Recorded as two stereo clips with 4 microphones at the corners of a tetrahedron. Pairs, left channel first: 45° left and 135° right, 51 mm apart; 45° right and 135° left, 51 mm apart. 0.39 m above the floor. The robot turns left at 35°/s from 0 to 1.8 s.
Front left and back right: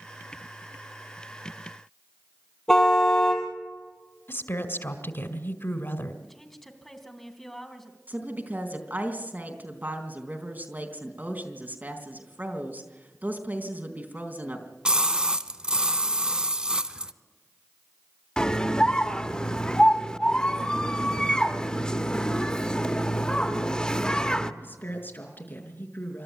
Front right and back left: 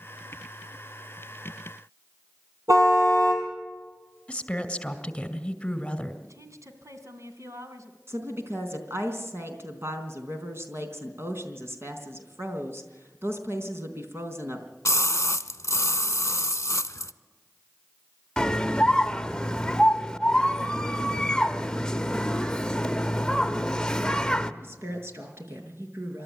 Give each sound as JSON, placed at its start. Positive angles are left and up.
{"t": 2.7, "sound": "a car horn", "azimuth_deg": 125, "distance_m": 4.0}
{"t": 4.3, "sound": "a woman speaking", "azimuth_deg": 20, "distance_m": 2.0}
{"t": 6.2, "sound": "a woman speaking", "azimuth_deg": 130, "distance_m": 3.0}
{"t": 8.1, "sound": "a woman speaking", "azimuth_deg": 170, "distance_m": 3.5}
{"t": 14.8, "sound": "a splash", "azimuth_deg": -65, "distance_m": 0.6}
{"t": 18.4, "sound": "a scream", "azimuth_deg": 0, "distance_m": 0.8}
{"t": 24.6, "sound": "a woman speaking", "azimuth_deg": 95, "distance_m": 4.5}